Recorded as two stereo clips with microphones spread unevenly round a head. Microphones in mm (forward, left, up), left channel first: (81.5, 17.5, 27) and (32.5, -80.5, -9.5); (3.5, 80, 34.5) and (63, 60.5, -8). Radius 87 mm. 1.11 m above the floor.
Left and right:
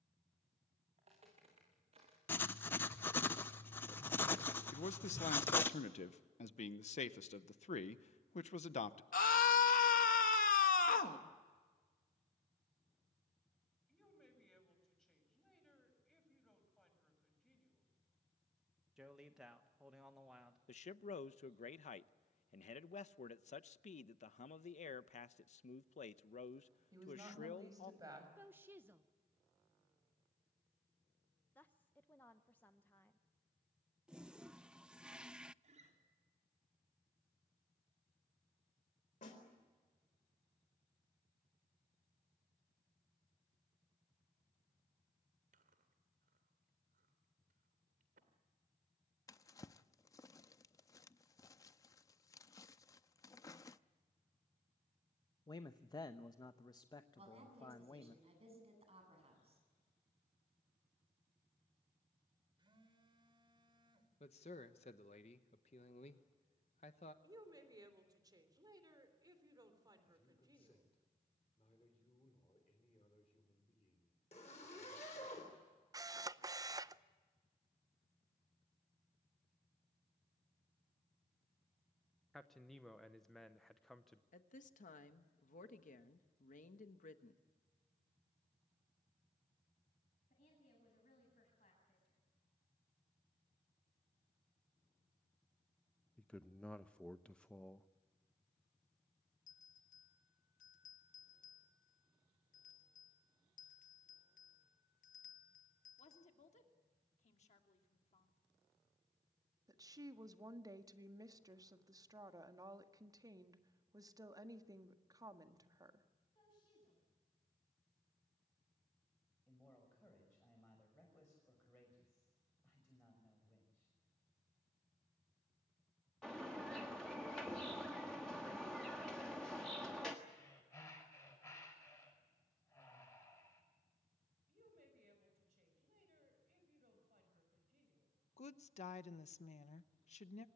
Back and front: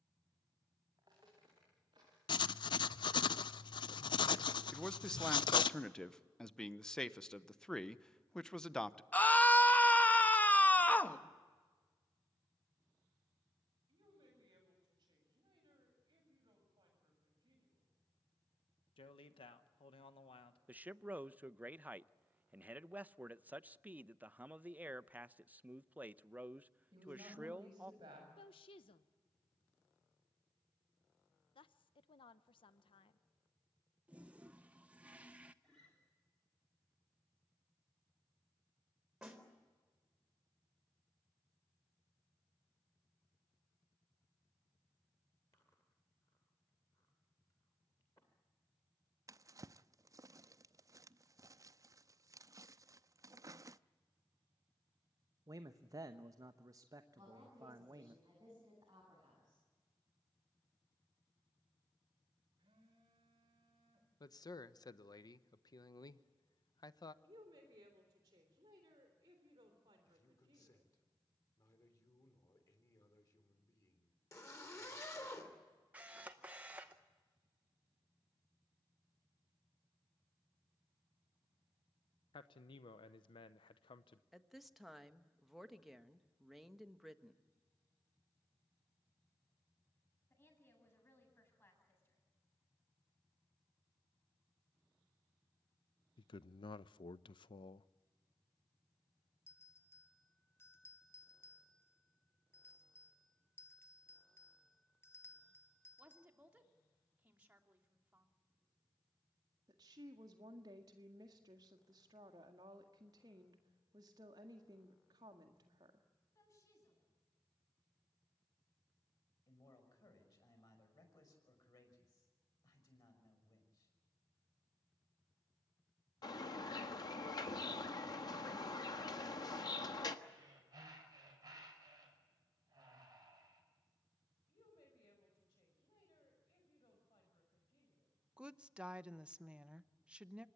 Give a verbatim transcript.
It was this last alternative, as being the safest of the three, which was adopted. Ah! You may be able to change later if you don't find her congenial. Joe leaped out, holding on the wild. The ship rose to a great height and headed westward at such speed that the hum of the air past its smooth plates rose to a shrill... Al- no shizzle. Thus it went on for some time. Weymouth then was not the respectable and fine Weymouth. But sir, said the lady, appealingly, I thought... You may be able to change later if you don't find her congenial. Neither you nor any other human being. Captain Nemo and his men had come to... At this time, Vortigern reigned in Britain. But Anthea was a really first-class sister. He could not afford to fall. Wasn't it bolted? Came sharply from Thom. That she was one day to be mistress of the Strata and all it contained was still anything but common to her. No shizzle. In moral courage, I am either reckless or courageous. I do not know which. You may be able to change later if you don't find her congenial. Goods dyed in this manner should never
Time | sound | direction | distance
1.0 | footsteps | 90° right | 7 m
2.3 | writing | 155° left | 0.5 m
4.7 | a man speaking | 50° left | 0.9 m
9.1 | a scream | 90° left | 1.4 m
13.9 | a woman speaking | 20° right | 8 m
19.0 | a man speaking | 170° left | 1.1 m
20.7 | a man speaking | 45° left | 0.7 m
26.9 | a woman speaking | 55° right | 6 m
28.4 | a woman speaking | 170° right | 0.7 m
31.6 | a woman speaking | 155° left | 0.8 m
34.1 | a toilet flushing | 50° right | 0.5 m
35.6 | a guitar | 105° right | 3.5 m
39.2 | a snare drum | 60° left | 4 m
45.5 | chewing | 135° right | 2 m
49.3 | a drawer | 45° left | 0.6 m
55.5 | a man speaking | 5° left | 0.9 m
57.1 | a woman speaking | 85° right | 8.5 m
62.6 | a phone buzzing | 65° right | 3.5 m
64.2 | a man speaking | 120° left | 1.1 m
67.2 | a woman speaking | 60° right | 3.5 m
70.0 | a man speaking | 125° left | 4 m
74.3 | a zipper | 120° left | 3.5 m
75.9 | a camera shutter | 70° right | 0.7 m
82.3 | a man speaking | 175° left | 0.7 m
84.3 | a woman speaking | 60° left | 1.5 m
90.3 | a woman speaking | 115° left | 8.5 m
96.2 | a man speaking | 155° left | 0.6 m
99.5 | a bell | 90° left | 1.3 m
106.0 | a woman speaking | 45° left | 3 m
109.7 | a woman speaking | 60° right | 1.7 m
116.3 | a woman speaking | 130° left | 9 m
119.5 | a man speaking | 140° left | 6 m
126.2 | a bird | 150° left | 1.3 m
130.3 | breathing | 5° left | 6 m
134.5 | a woman speaking | 165° right | 5 m
138.4 | a woman speaking | 40° left | 0.9 m